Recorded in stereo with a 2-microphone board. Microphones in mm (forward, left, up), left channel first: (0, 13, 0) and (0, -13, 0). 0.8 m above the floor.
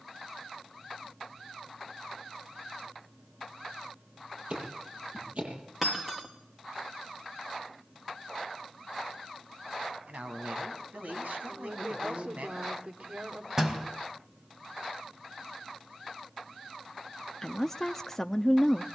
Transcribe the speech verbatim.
An hour later, Billy shortly also died the care of... I must ask someone who knows.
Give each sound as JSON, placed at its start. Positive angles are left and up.
{"t": 4.5, "sound": "ticking", "side_deg": -55, "distance_m": 10.0}
{"t": 5.8, "sound": "breaking glass", "side_deg": -5, "distance_m": 4.5}
{"t": 10.1, "sound": "a man speaking", "side_deg": -75, "distance_m": 5.0}
{"t": 11.5, "sound": "a woman speaking", "side_deg": -55, "distance_m": 3.0}
{"t": 13.6, "sound": "a door slam", "side_deg": -20, "distance_m": 4.0}
{"t": 17.4, "sound": "a woman speaking", "side_deg": 15, "distance_m": 0.9}